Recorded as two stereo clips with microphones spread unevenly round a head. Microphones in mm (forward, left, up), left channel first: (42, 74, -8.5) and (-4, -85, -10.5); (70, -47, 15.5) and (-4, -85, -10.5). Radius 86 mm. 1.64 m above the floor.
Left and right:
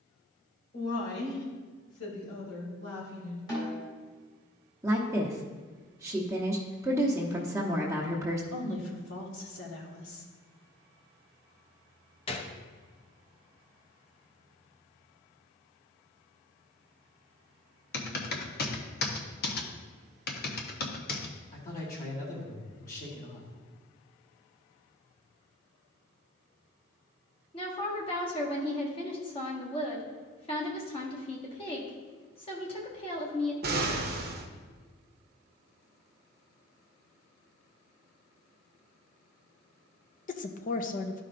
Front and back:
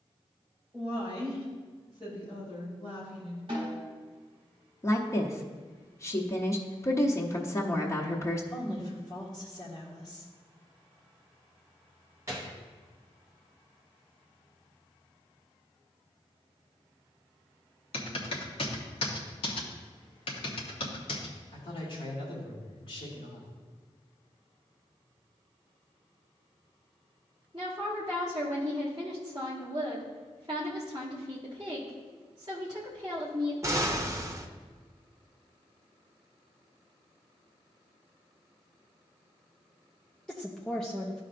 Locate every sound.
0.7 s a woman speaking: 115° left, 2.5 m; by 3.4 s 75° left, 3.5 m
3.5 s a snare drum: 145° left, 3 m
4.8 s a woman speaking: 30° right, 1.0 m
8.5 s a woman speaking: 85° left, 1.6 m
12.3 s a gunshot: 130° left, 0.7 m
17.9 s typing on a keyboard: 40° left, 1.0 m
21.5 s a man speaking: 35° left, 2 m
27.5 s a woman speaking: 135° left, 1.6 m
33.6 s an explosion: 90° right, 0.8 m
40.3 s a woman speaking: 90° left, 0.7 m